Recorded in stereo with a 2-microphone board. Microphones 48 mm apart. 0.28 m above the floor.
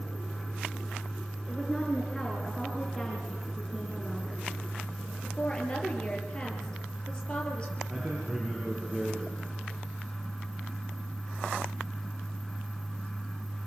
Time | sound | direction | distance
1.5 | a woman speaking | 10° left (ahead or behind) | 4.5 m
5.2 | a woman speaking | 25° left (ahead or behind) | 5.5 m
7.9 | a man speaking | 5° right (ahead or behind) | 5.5 m